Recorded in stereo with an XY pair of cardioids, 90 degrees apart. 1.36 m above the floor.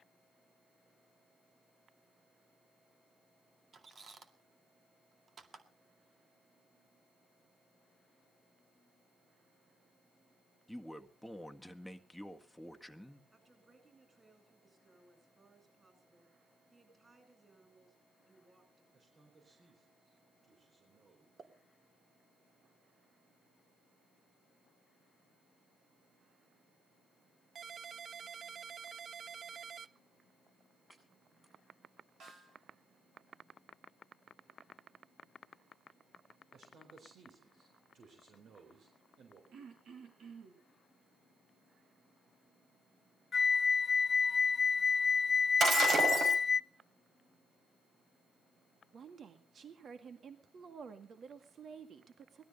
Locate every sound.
3.7 s a squeak: 45° right, 2 m
10.7 s a man speaking: 5° left, 1.7 m
13.3 s a woman speaking: 20° right, 8.5 m
18.9 s a man speaking: 50° right, 5 m
21.4 s a pop: 35° right, 3.5 m
27.6 s a ringtone: 50° right, 0.7 m
30.9 s chopping: 20° right, 7.5 m
32.2 s a snare drum: 65° right, 6.5 m
36.5 s a man speaking: 65° right, 4 m
39.5 s throat clearing: 70° right, 4 m
43.3 s a flute: 50° left, 0.6 m
45.6 s breaking glass: 60° right, 5 m
48.9 s a woman speaking: 55° right, 2.0 m